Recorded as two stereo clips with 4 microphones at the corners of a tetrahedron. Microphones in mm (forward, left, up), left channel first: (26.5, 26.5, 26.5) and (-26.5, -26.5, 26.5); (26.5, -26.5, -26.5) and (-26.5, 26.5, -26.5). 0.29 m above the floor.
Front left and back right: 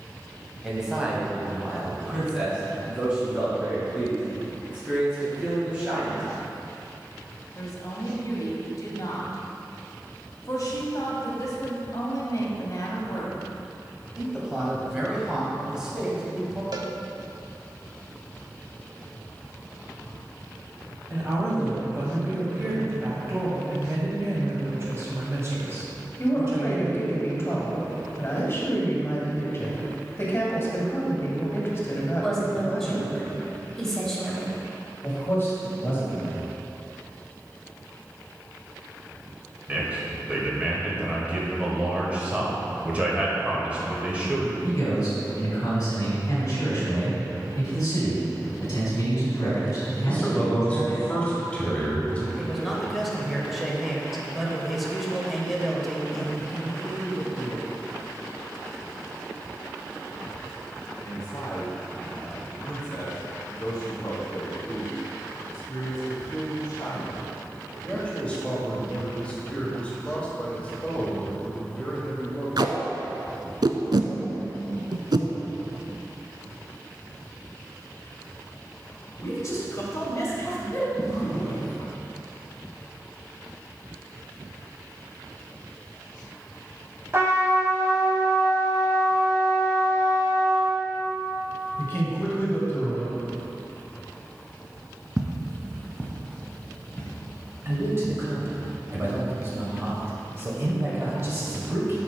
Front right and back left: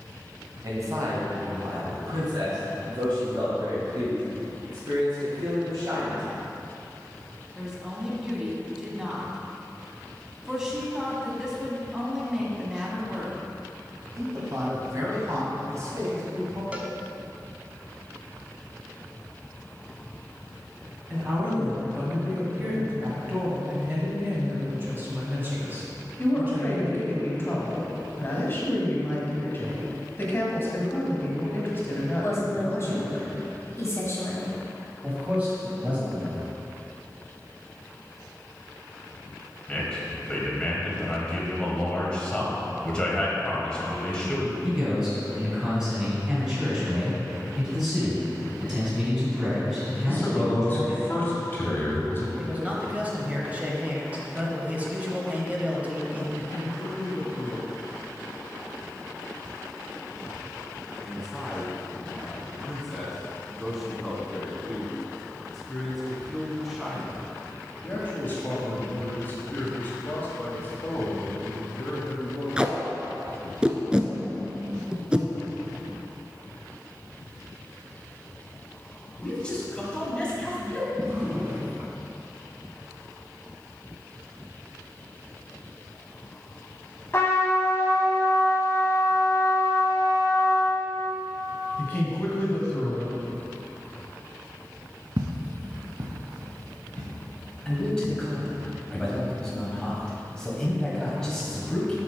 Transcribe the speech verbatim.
Inside, meanwhile, the princess, though she felt very pleased, experienced a feeling of shyness. There was only Beauty who did not, for she thought that this would only make the matter work. I think the plot of very harmful and the stakes would be told. An hour later, Olivia appeared at the back door and headed in with the interest of her mistress. You weren't afraid of getting in trouble, but I actually read my reader. The Campbells had other people interested in that. Wasn't the mushroom, he said shortly. Of course it wasn't. Next, they demanded that I give them a large sum, which I had promised that they should. He goes, in a condescending amateurish way, into the city, attends meetings with directors, and has to go over the first terrier. It was not the custom here to shake hands, but with his usual amiability and completely repeated. Inside, the princess, though she felt very pleased, experienced a feeling of shyness. The actual swallowing of the spirit was crossed by the stone that was very, very important. We've just got our nest of milk. He came quickly but thoroughly. I went to the club, and my dog was not hot, so in that got just as spooky.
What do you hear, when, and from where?
0.6 s a man speaking: 145° left, 1.5 m; by 6.2 s 150° left, 5.5 m
7.5 s a woman speaking: 55° left, 1.4 m
14.2 s a man speaking: 150° left, 1.9 m
16.7 s a cowbell: 155° right, 0.6 m
21.1 s a woman speaking: 175° right, 2 m
26.2 s a woman speaking: 5° left, 1.6 m
32.2 s a woman speaking: 35° right, 1.9 m
35.0 s a man speaking: 80° left, 1.9 m
39.7 s a man speaking: 100° right, 1.4 m
44.6 s a man speaking: 70° left, 2.5 m
50.0 s a man speaking: 15° right, 1.6 m
52.4 s a man speaking: 135° left, 1.1 m
56.4 s a man speaking: 50° right, 1.9 m
61.0 s a man speaking: 50° left, 2 m
67.8 s a man speaking: 15° right, 1.4 m
72.6 s tape being pulled: 145° right, 0.6 m
79.2 s a man speaking: 25° left, 1.5 m
81.0 s a drawer: 80° left, 1.3 m
87.1 s a trumpet: 90° right, 1.8 m
91.8 s a man speaking: 5° left, 1.8 m
95.2 s footsteps: 140° left, 0.8 m; by 98.3 s 115° left, 2.5 m
97.7 s a man speaking: 120° right, 1.7 m